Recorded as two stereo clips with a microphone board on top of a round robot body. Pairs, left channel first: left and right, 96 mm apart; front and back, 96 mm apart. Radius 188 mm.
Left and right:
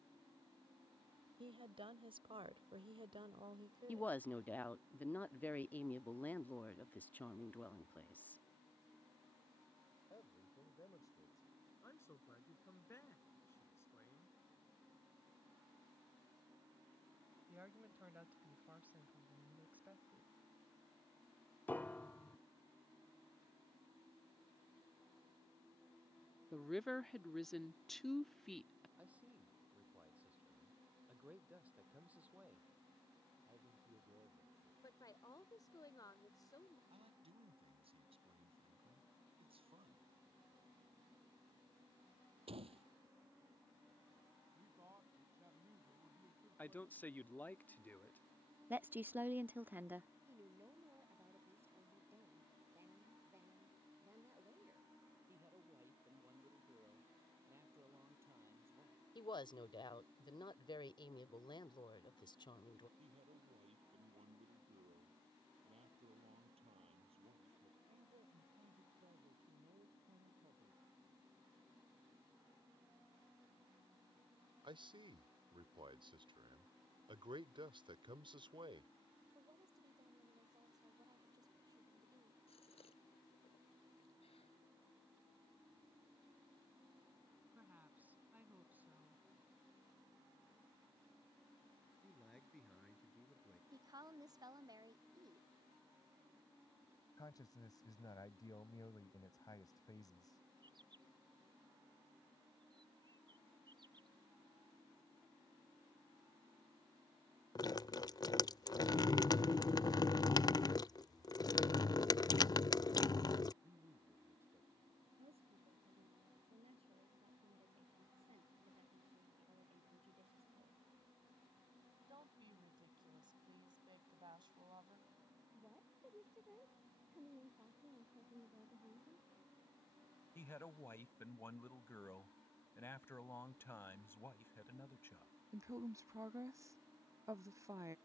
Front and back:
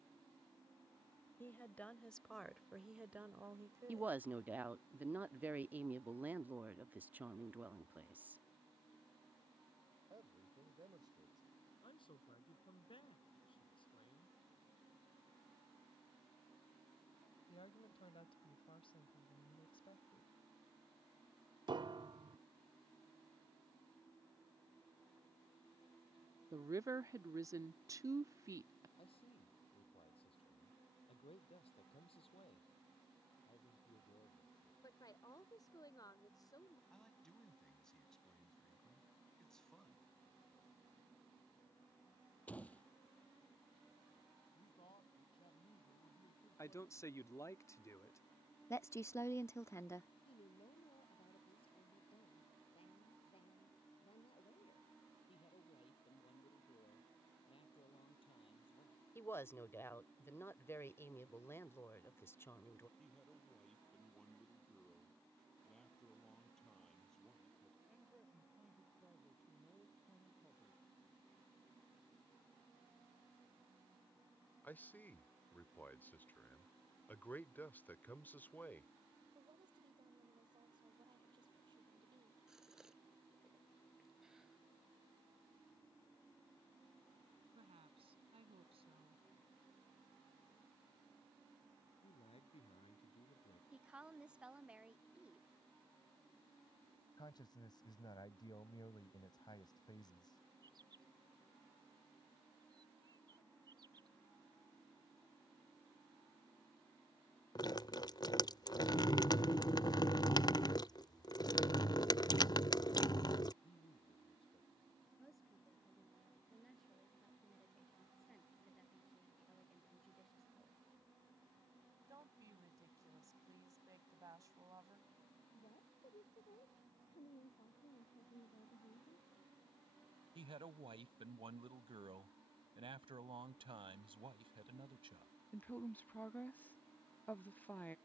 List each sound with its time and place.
1.4 s a woman speaking: 65° right; by 4.1 s 130° right
3.9 s a woman speaking: 135° left
10.1 s a man speaking: 140° left
11.8 s a man speaking: 25° left
17.5 s a woman speaking: 20° right
21.7 s a piano: 160° left
26.5 s a woman speaking: 175° left
29.0 s a man speaking: 15° right
33.5 s a man speaking: 35° right
34.8 s a woman speaking: 45° left
36.9 s a man speaking: 85° right
42.5 s a door slam: 75° right
44.5 s a man speaking: 30° right
46.6 s a man speaking: 30° left
48.7 s a woman speaking: 35° right
50.2 s a woman speaking: 25° right
55.3 s a man speaking: 25° right
59.1 s a woman speaking: 60° left
63.0 s a man speaking: 85° right
67.9 s a man speaking: 95° right
74.6 s a man speaking: 70° right
79.3 s a woman speaking: 140° right
82.5 s a gasp: 95° left
87.5 s a woman speaking: 165° right
92.0 s a man speaking: 5° left
93.7 s a woman speaking: 105° right
97.2 s a man speaking: 40° left
100.6 s a bird: 135° right
107.5 s dripping: 45° left
113.6 s a man speaking: 25° right
115.2 s a woman speaking: 90° right
122.1 s a woman speaking: 125° right
125.5 s a woman speaking: 5° right
130.3 s a man speaking: 155° left
135.5 s a woman speaking: 60° right